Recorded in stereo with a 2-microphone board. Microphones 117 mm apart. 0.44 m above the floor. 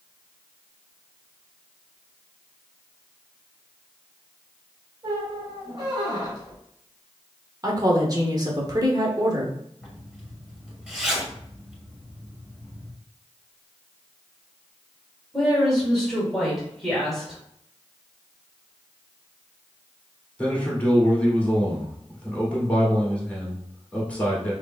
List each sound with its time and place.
5.0 s a squeak: 40° right (ahead or behind), 1.4 m
7.6 s a woman speaking: 30° right (ahead or behind), 1.0 m
9.8 s a zipper: 5° right (ahead or behind), 2.0 m
15.3 s a woman speaking: centre (ahead or behind), 1.3 m
20.4 s a man speaking: 10° left (ahead or behind), 1.4 m